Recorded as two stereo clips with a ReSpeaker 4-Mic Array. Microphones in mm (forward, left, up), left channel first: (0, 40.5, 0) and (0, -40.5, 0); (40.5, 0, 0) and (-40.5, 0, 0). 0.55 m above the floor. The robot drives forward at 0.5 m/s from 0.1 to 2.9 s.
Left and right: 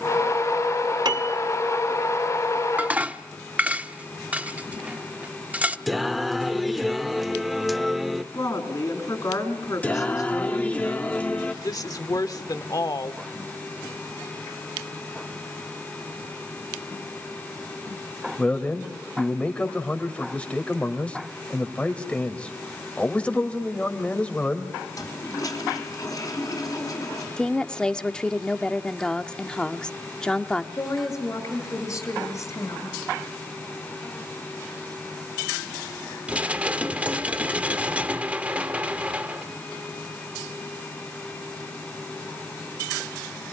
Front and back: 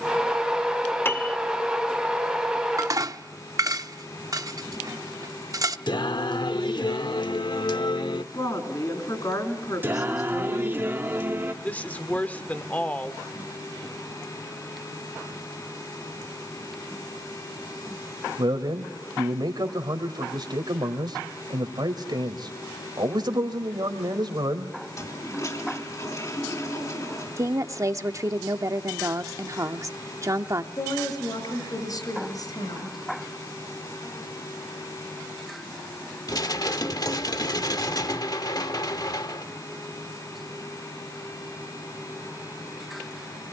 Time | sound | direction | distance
1.1 | a piano | 60° right | 0.8 m
2.8 | dishes clattering | 155° right | 0.6 m
5.9 | singing | straight ahead | 0.7 m
8.3 | a woman speaking | 40° left | 5 m
9.8 | singing | 145° left | 1.4 m
11.6 | a woman speaking | 65° left | 1.4 m
18.4 | a man speaking | 165° left | 3 m
24.9 | a toilet flushing | 45° left | 4.5 m
27.4 | a woman speaking | 165° left | 1.0 m
30.8 | a woman speaking | 35° left | 6.5 m
36.3 | dishes clattering | 20° right | 1.0 m